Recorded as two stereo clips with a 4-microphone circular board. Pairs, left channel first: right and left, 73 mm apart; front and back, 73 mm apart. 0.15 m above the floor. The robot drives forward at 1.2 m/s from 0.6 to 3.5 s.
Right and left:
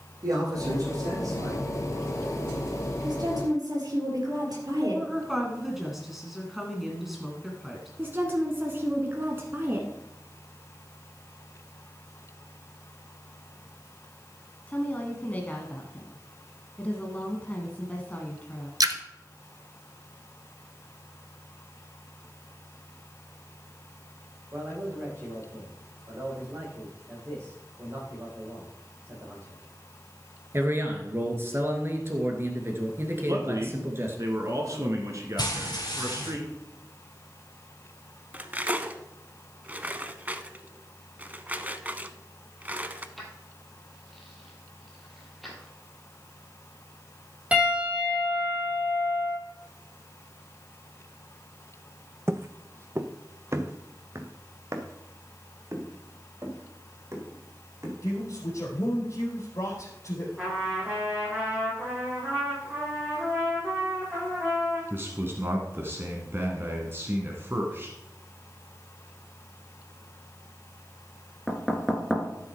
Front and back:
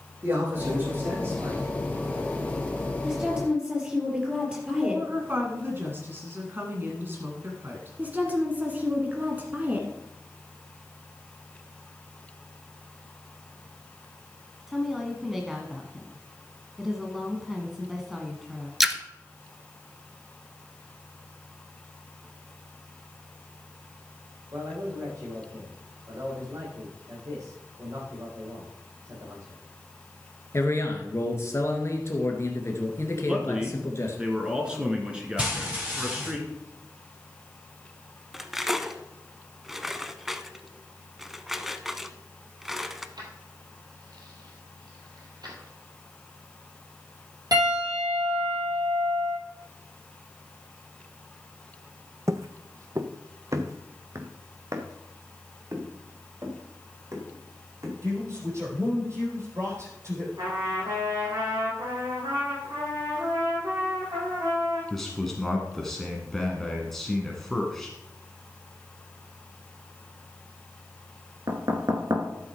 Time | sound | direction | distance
0.2 | a man speaking | 120° left | 6.5 m
3.0 | a woman speaking | 100° left | 4 m
4.8 | a woman speaking | 175° left | 1.9 m
8.0 | a woman speaking | 130° left | 1.4 m
14.7 | a woman speaking | 95° right | 1.3 m
18.8 | a splash | 95° left | 0.9 m
24.5 | a man speaking | 140° left | 7 m
30.5 | a man speaking | 40° left | 2 m
33.3 | a man speaking | 110° left | 1.9 m
35.4 | frying | 100° right | 3.5 m
38.3 | cutlery clinking | 100° left | 0.6 m
43.2 | keys jangling | straight behind | 3 m
47.5 | a piano | 160° left | 5.5 m
52.3 | footsteps | 140° left | 0.5 m
58.0 | a man speaking | 135° right | 4.5 m
60.4 | a trumpet | 165° left | 7 m
64.9 | a man speaking | 80° left | 1.6 m
71.5 | knocking | straight behind | 1.4 m